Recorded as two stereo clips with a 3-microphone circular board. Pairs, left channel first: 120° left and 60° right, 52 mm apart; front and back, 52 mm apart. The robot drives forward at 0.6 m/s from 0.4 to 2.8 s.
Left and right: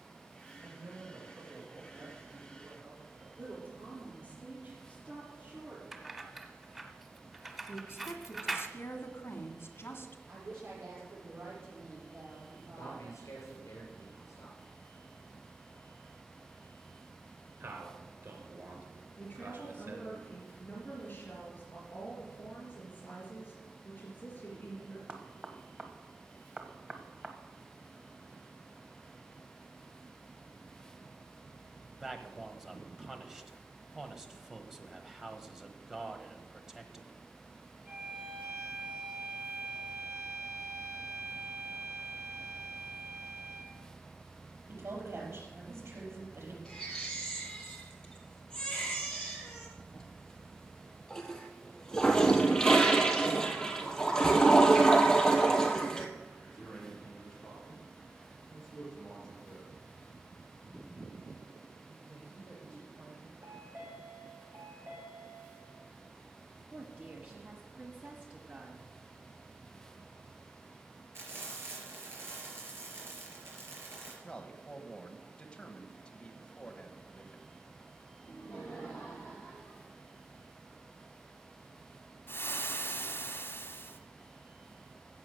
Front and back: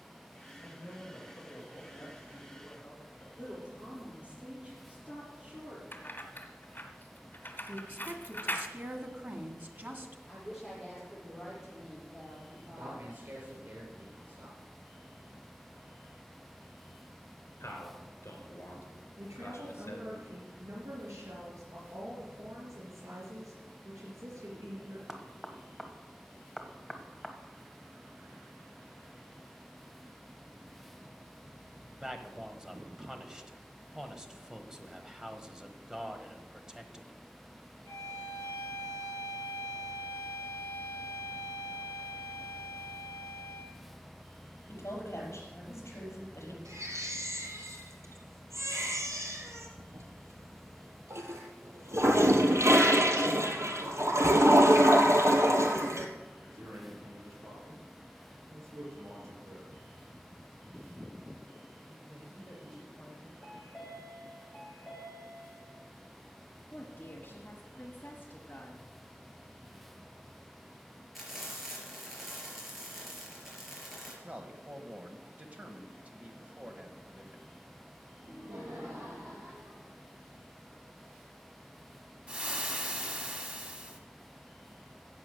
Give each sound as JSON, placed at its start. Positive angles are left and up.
{"t": 0.6, "sound": "a man speaking", "azimuth_deg": -25, "distance_m": 3.5}
{"t": 3.4, "sound": "a woman speaking", "azimuth_deg": -115, "distance_m": 6.5}
{"t": 5.9, "sound": "keys jangling", "azimuth_deg": 20, "distance_m": 1.3}
{"t": 7.7, "sound": "a woman speaking", "azimuth_deg": 140, "distance_m": 1.9}
{"t": 10.3, "sound": "a woman speaking", "azimuth_deg": -100, "distance_m": 7.0}
{"t": 12.7, "sound": "a man speaking", "azimuth_deg": 150, "distance_m": 4.5}
{"t": 17.6, "sound": "a man speaking", "azimuth_deg": -30, "distance_m": 3.5}
{"t": 19.2, "sound": "a woman speaking", "azimuth_deg": 175, "distance_m": 3.5}
{"t": 25.1, "sound": "knocking", "azimuth_deg": -105, "distance_m": 1.3}
{"t": 32.0, "sound": "a man speaking", "azimuth_deg": -130, "distance_m": 1.1}
{"t": 37.9, "sound": "a violin", "azimuth_deg": -50, "distance_m": 6.0}
{"t": 44.7, "sound": "a woman speaking", "azimuth_deg": -30, "distance_m": 5.5}
{"t": 46.6, "sound": "a baby crying", "azimuth_deg": -165, "distance_m": 3.0}
{"t": 49.8, "sound": "a toilet flushing", "azimuth_deg": -160, "distance_m": 1.5}
{"t": 56.5, "sound": "a man speaking", "azimuth_deg": -160, "distance_m": 4.5}
{"t": 61.9, "sound": "a man speaking", "azimuth_deg": -95, "distance_m": 7.5}
{"t": 63.4, "sound": "a chime", "azimuth_deg": -85, "distance_m": 7.0}
{"t": 66.7, "sound": "a woman speaking", "azimuth_deg": -20, "distance_m": 1.3}
{"t": 71.2, "sound": "frying", "azimuth_deg": -95, "distance_m": 4.5}
{"t": 74.2, "sound": "a man speaking", "azimuth_deg": 170, "distance_m": 1.1}
{"t": 78.2, "sound": "laughter", "azimuth_deg": -165, "distance_m": 7.0}
{"t": 82.3, "sound": "frying", "azimuth_deg": 120, "distance_m": 1.5}